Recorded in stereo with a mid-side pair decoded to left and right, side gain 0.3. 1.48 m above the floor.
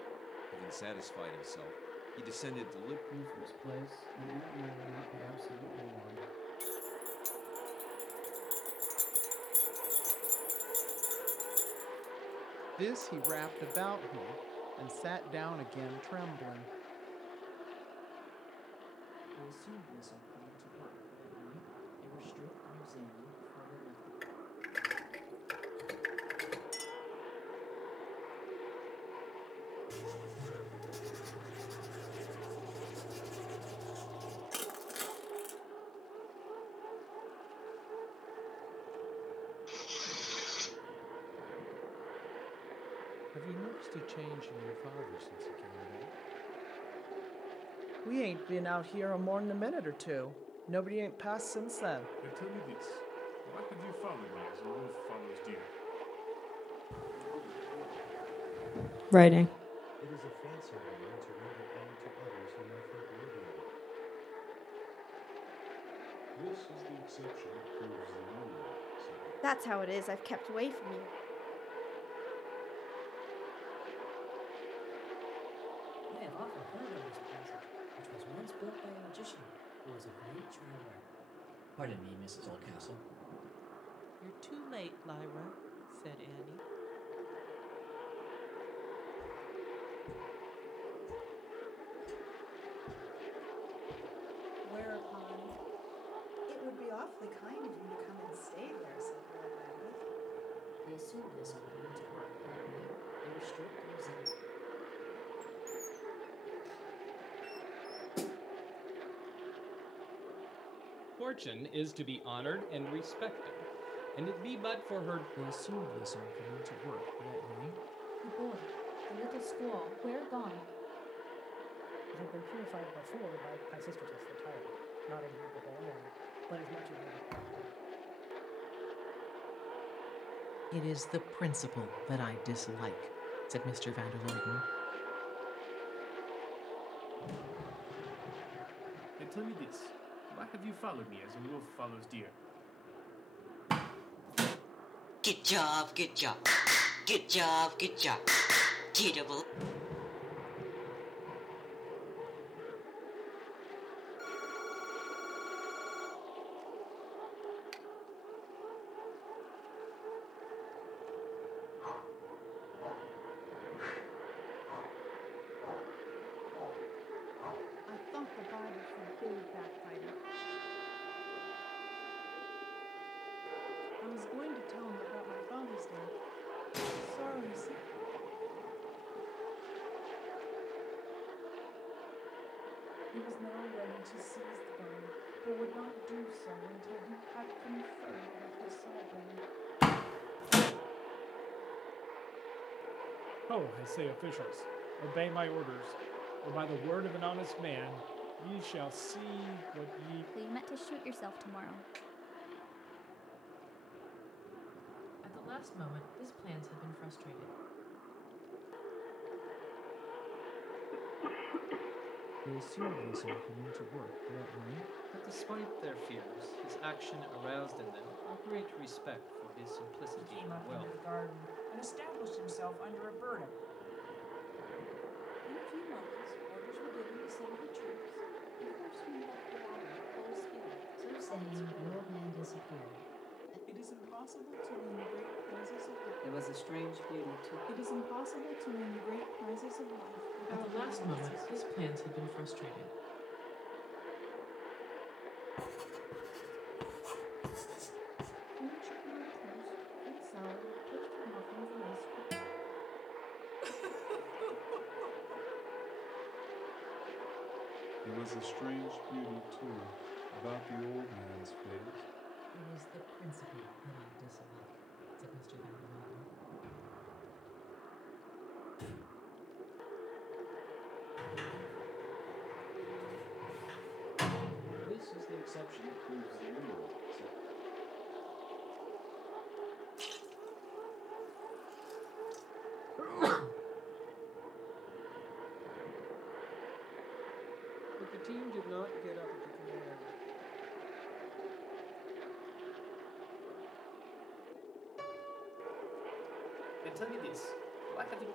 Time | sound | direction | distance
0.5 | a man speaking | 30° left | 1.0 m
3.1 | a man speaking | 15° left | 4 m
6.6 | keys jangling | 40° left | 2 m
12.8 | a woman speaking | 60° right | 0.5 m
19.4 | a man speaking | 45° left | 2.5 m
24.2 | typing on a keyboard | 40° left | 5.5 m
26.7 | a clink | 50° left | 4.5 m
29.9 | writing | 20° left | 4 m
34.5 | crushing | 20° left | 3 m
39.7 | tearing paper | 40° left | 4 m
43.3 | a man speaking | 10° right | 0.9 m
48.0 | a woman speaking | 5° right | 0.9 m
52.2 | a man speaking | 65° left | 1.7 m
56.9 | writing | 35° left | 0.6 m
60.0 | a man speaking | 65° left | 4 m
66.3 | a man speaking | 50° left | 3.5 m
69.4 | a woman speaking | 55° left | 0.5 m
76.1 | a man speaking | 20° left | 4 m
81.8 | a man speaking | 70° right | 1.9 m
84.2 | a woman speaking | 20° right | 1.1 m
89.2 | a whoosh | 60° left | 1.8 m
94.6 | a woman speaking | 55° left | 5 m
100.8 | a man speaking | 55° left | 5 m
104.2 | a squeak | 5° left | 1.5 m
108.2 | a snare drum | 35° left | 1.5 m
111.2 | a man speaking | 25° right | 1.0 m
115.4 | a man speaking | straight ahead | 1.0 m
118.2 | a woman speaking | 5° right | 3 m
122.1 | a man speaking | 30° right | 1.8 m
127.3 | a thud | 65° right | 3 m
130.7 | a woman speaking | 65° left | 0.7 m
134.3 | a guitar | 50° right | 2.5 m
137.2 | a crack | 65° left | 1.0 m
139.2 | a man speaking | straight ahead | 2.5 m
143.7 | a door slam | 45° right | 1.7 m
145.2 | singing | 25° left | 0.5 m
149.5 | a crack | 25° left | 1.2 m
154.2 | a phone ringing | 30° left | 3.5 m
157.7 | a finger snap | 60° right | 1.2 m
161.8 | a whoosh | 60° left | 3.5 m
167.9 | a woman speaking | 15° left | 1.0 m
170.2 | a trumpet | 60° right | 1.7 m
174.0 | a woman speaking | 5° right | 2.5 m
176.7 | a gunshot | 45° left | 1.0 m
183.1 | a woman speaking | 10° right | 3 m
189.8 | a door slam | 50° left | 1.6 m
193.5 | a man speaking | 70° right | 0.7 m
200.3 | a woman speaking | 15° left | 0.6 m
201.9 | a snare drum | 60° right | 1.9 m
205.2 | a woman speaking | 30° left | 5.5 m
210.9 | a cough | 45° left | 4.5 m
212.4 | a man speaking | 10° left | 0.6 m
215.1 | a man speaking | 10° right | 2 m
220.2 | a woman speaking | 5° left | 3.5 m
225.5 | a woman speaking | 30° left | 4 m
231.0 | a woman speaking | 65° left | 4 m
233.7 | a woman speaking | 40° left | 3 m
236.2 | a man speaking | 30° left | 3 m
237.7 | a woman speaking | 65° left | 3 m
240.5 | a woman speaking | 60° left | 4.5 m
245.6 | writing | 50° left | 4 m
248.5 | a woman speaking | 10° right | 3 m
252.3 | a guitar | 15° right | 0.9 m
253.6 | a giggle | 55° right | 2.5 m
258.0 | a man speaking | 40° left | 2.5 m
262.5 | a woman speaking | 25° left | 5.5 m
266.6 | an explosion | 25° left | 4 m
268.8 | breathing | 65° left | 5 m
271.2 | a sliding door | 30° left | 4.5 m
274.8 | a man speaking | 40° left | 2 m
280.0 | a splash | 5° right | 2 m
283.0 | a sneeze | 50° right | 0.8 m
288.0 | a woman speaking | 10° left | 2.5 m
295.0 | a piano | 25° left | 2.5 m
296.8 | a man speaking | 40° left | 5 m